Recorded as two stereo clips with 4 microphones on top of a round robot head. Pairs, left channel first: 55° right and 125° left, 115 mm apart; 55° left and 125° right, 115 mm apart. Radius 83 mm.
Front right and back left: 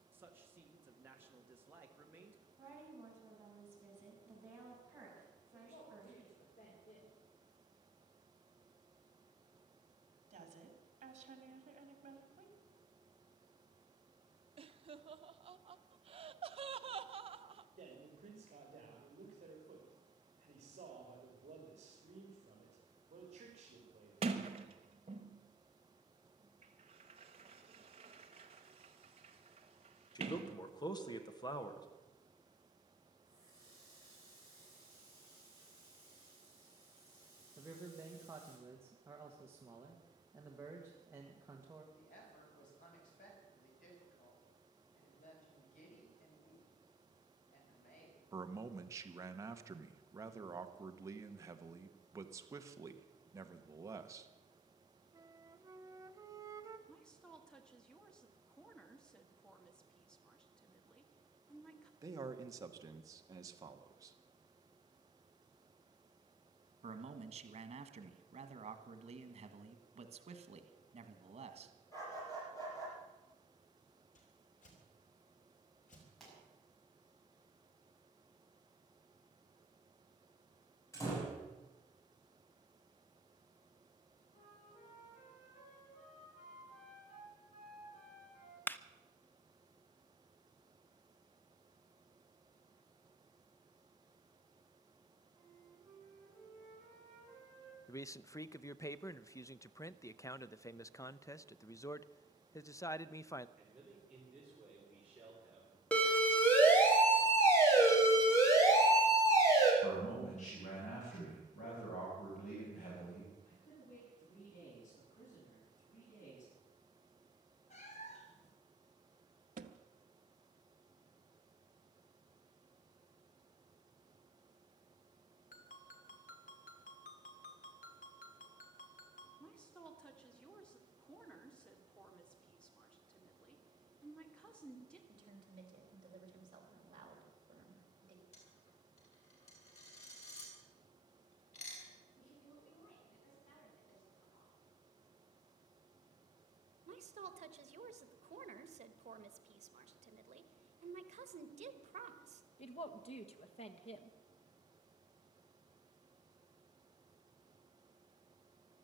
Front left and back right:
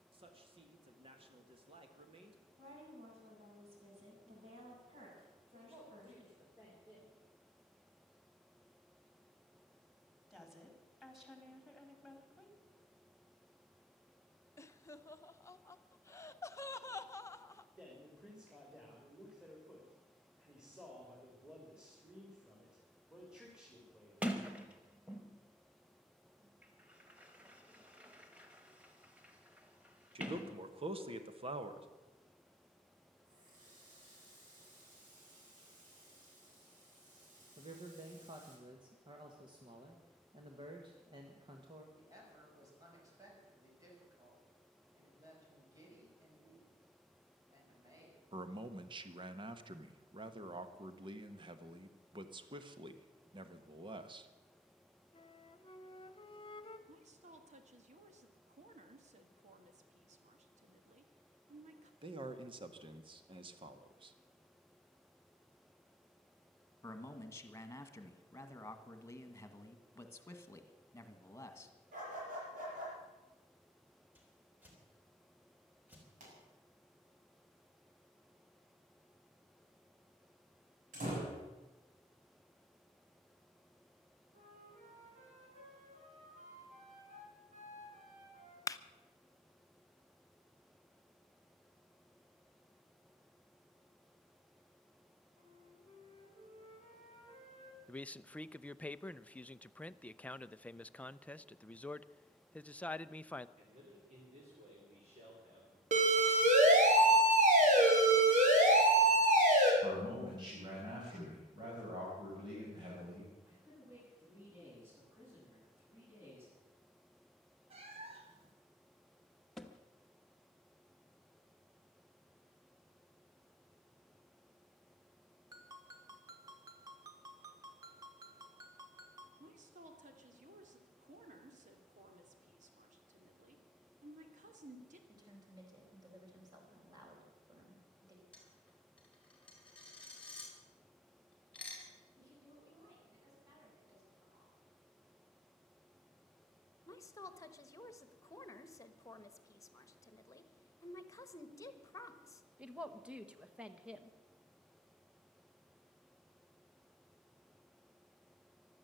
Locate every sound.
0.1 s a man speaking: 165° right, 1.8 m
2.6 s a woman speaking: 160° right, 7.5 m
5.5 s a woman speaking: 60° right, 4.5 m
10.3 s a woman speaking: 145° left, 3.5 m
14.6 s laughter: 115° left, 0.9 m
17.8 s a man speaking: 150° left, 3 m
24.2 s a sliding door: 155° left, 0.9 m
30.1 s a man speaking: 100° right, 1.5 m
33.2 s a running tap: 115° right, 6.5 m
37.6 s a man speaking: 170° right, 1.6 m
41.9 s a woman speaking: 65° right, 6 m
48.3 s a man speaking: 170° right, 1.3 m
55.1 s a flute: 75° left, 1.2 m
56.9 s a woman speaking: 140° right, 1.9 m
62.0 s a man speaking: 175° right, 1.3 m
66.8 s a man speaking: 120° left, 1.7 m
71.9 s a dog barking: 120° right, 6.5 m
74.2 s a whoosh: 50° right, 3.5 m
76.2 s a pop: 140° right, 6.5 m
80.9 s a door slam: 120° right, 6.5 m
84.3 s a flute: 95° right, 5 m
88.7 s a clap: 10° left, 0.7 m
95.3 s a flute: 145° right, 7.5 m
97.9 s a man speaking: 15° right, 0.5 m
103.6 s a man speaking: 155° right, 3.5 m
105.9 s a siren: 135° right, 2 m; by 109.7 s 115° right, 4.5 m
109.8 s a man speaking: 75° right, 5 m
113.5 s a man speaking: 60° right, 9.5 m
117.7 s a cat meowing: 90° right, 1.5 m
119.6 s a thud: 140° left, 0.8 m
125.5 s a ringtone: 65° right, 1.5 m
129.4 s a woman speaking: 135° right, 2.5 m
135.1 s a woman speaking: 175° left, 4 m
138.3 s a dropped coin: 25° right, 3.5 m
142.2 s a woman speaking: 65° right, 7.5 m
146.9 s a woman speaking: 115° left, 1.2 m
152.6 s a woman speaking: 45° right, 1.3 m